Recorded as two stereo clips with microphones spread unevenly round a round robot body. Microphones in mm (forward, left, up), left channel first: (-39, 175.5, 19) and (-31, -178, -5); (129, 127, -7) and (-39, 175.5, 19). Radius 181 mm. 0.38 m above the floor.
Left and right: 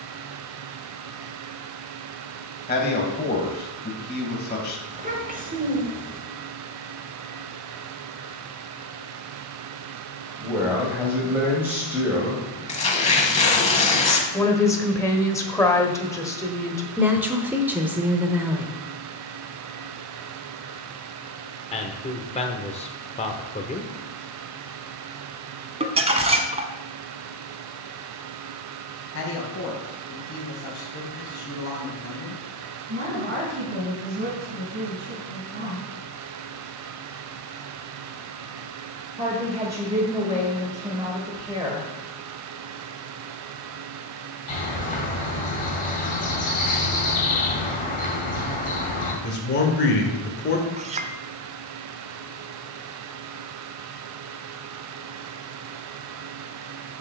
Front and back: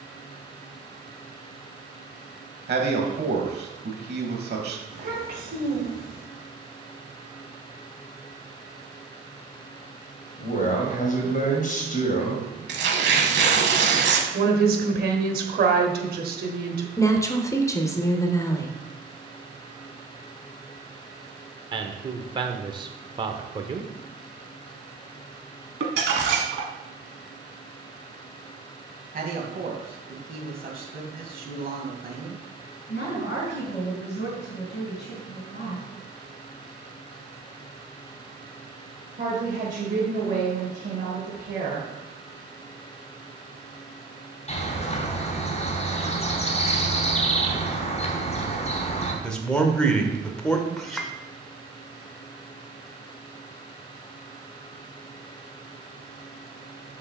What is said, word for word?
Having a horse who he with such Well, has it lain still? One of his companions cried to Justinian to natural features near the valley. And who found this spot for you? Having a horse who he with such swiftness shoot along the plain? None of our people would resort to the dirty trick like that. Hardly had you ridden away when we came out of the pair. This warm greeting, the port...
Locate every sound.
2.7 s a man speaking: 155° left, 2 m
4.9 s a child speaking: 150° right, 1.5 m
10.4 s a man speaking: 5° right, 2.5 m
12.7 s tearing paper: 165° left, 1.6 m
14.3 s a woman speaking: 175° left, 1.2 m
17.0 s a woman speaking: 20° right, 0.8 m
21.7 s a man speaking: 140° left, 0.8 m
25.8 s crumpling: 160° right, 1.0 m
29.1 s a man speaking: 130° left, 2.5 m
32.9 s a woman speaking: 35° right, 4.5 m
39.2 s a woman speaking: 165° right, 1.7 m
44.5 s a bird: 25° left, 2.5 m
49.2 s a man speaking: 50° left, 1.4 m
50.8 s a clink: 80° right, 0.5 m